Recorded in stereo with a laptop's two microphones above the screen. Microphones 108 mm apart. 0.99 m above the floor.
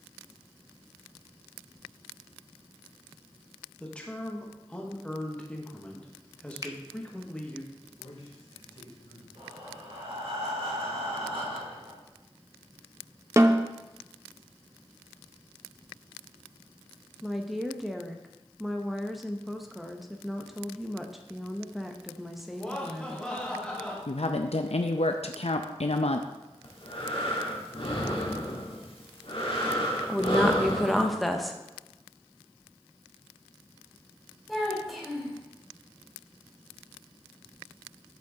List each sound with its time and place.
3.8 s a man speaking: 10° left (ahead or behind), 1.1 m
6.6 s a finger snap: 35° right (ahead or behind), 0.8 m
8.0 s a man speaking: 70° left (ahead or behind), 3 m
9.3 s breathing: 65° right (ahead or behind), 3.5 m
13.4 s a snare drum: 25° right (ahead or behind), 0.6 m
17.2 s a woman speaking: centre (ahead or behind), 0.8 m
22.5 s laughter: 10° left (ahead or behind), 1.3 m
24.1 s a woman speaking: 70° left (ahead or behind), 0.5 m
26.6 s breathing: 55° left (ahead or behind), 1.4 m
30.1 s a woman speaking: centre (ahead or behind), 1.0 m
34.5 s a child speaking: 5° right (ahead or behind), 3 m